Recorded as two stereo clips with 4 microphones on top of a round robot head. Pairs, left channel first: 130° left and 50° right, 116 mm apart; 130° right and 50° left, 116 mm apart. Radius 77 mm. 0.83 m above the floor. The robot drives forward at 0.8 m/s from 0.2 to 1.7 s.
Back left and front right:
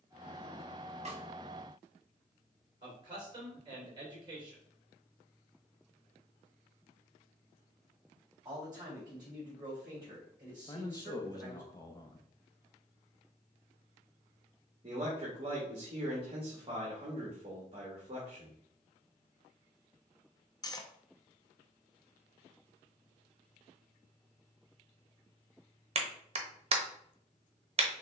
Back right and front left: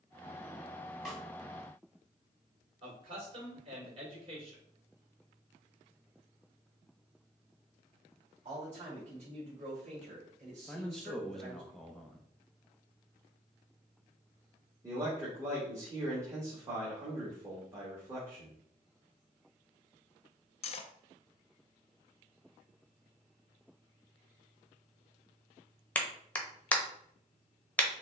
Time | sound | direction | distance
1.1 | a snare drum | 35° right | 1.4 m
2.8 | a man speaking | 5° left | 2.5 m
8.4 | a man speaking | 15° left | 2.5 m
10.7 | a man speaking | 145° left | 0.9 m
14.8 | a man speaking | 15° right | 1.5 m
20.6 | cutlery clinking | 170° right | 0.5 m
25.9 | a clap | 55° right | 1.0 m